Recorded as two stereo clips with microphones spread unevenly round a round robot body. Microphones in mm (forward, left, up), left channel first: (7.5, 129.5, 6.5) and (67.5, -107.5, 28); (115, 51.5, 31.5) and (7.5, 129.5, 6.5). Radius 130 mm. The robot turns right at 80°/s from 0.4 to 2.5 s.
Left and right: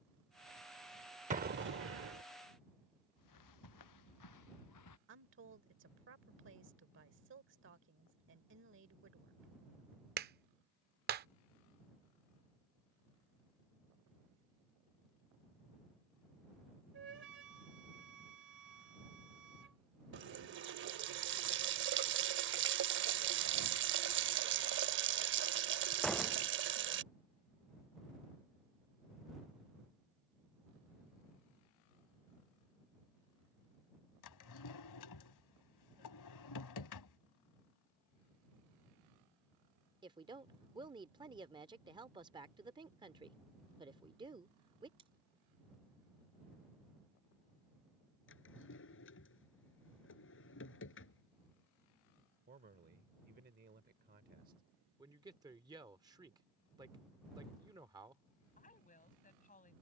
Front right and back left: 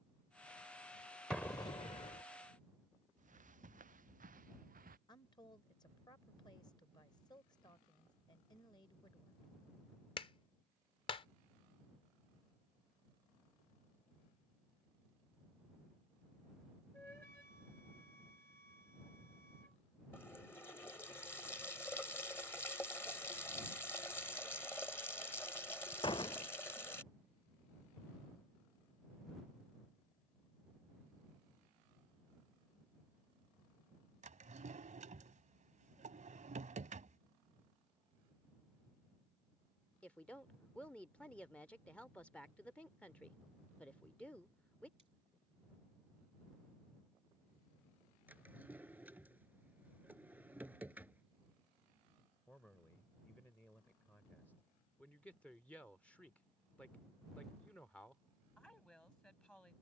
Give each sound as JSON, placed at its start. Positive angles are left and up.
{"t": 1.3, "sound": "an explosion", "azimuth_deg": -130}
{"t": 3.2, "sound": "footsteps", "azimuth_deg": 120}
{"t": 5.1, "sound": "a woman speaking", "azimuth_deg": -105}
{"t": 10.2, "sound": "a clap", "azimuth_deg": -70}
{"t": 16.9, "sound": "a flute", "azimuth_deg": -120}
{"t": 20.1, "sound": "a running tap", "azimuth_deg": -120}
{"t": 26.0, "sound": "a door slam", "azimuth_deg": 15}
{"t": 34.2, "sound": "a drawer", "azimuth_deg": 110}
{"t": 40.0, "sound": "a woman speaking", "azimuth_deg": -135}
{"t": 45.0, "sound": "cutlery clinking", "azimuth_deg": -145}
{"t": 48.3, "sound": "a drawer", "azimuth_deg": 65}
{"t": 52.5, "sound": "a man speaking", "azimuth_deg": -120}
{"t": 55.0, "sound": "a man speaking", "azimuth_deg": -135}
{"t": 58.6, "sound": "a woman speaking", "azimuth_deg": 50}